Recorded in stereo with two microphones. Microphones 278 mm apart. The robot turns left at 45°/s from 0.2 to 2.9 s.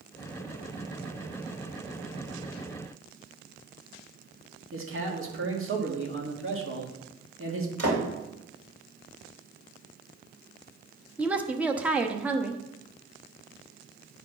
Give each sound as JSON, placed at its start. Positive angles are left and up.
{"t": 4.7, "sound": "a man speaking", "side_deg": -50, "distance_m": 1.6}
{"t": 7.8, "sound": "a door slam", "side_deg": -60, "distance_m": 1.8}
{"t": 11.2, "sound": "a woman speaking", "side_deg": -5, "distance_m": 0.7}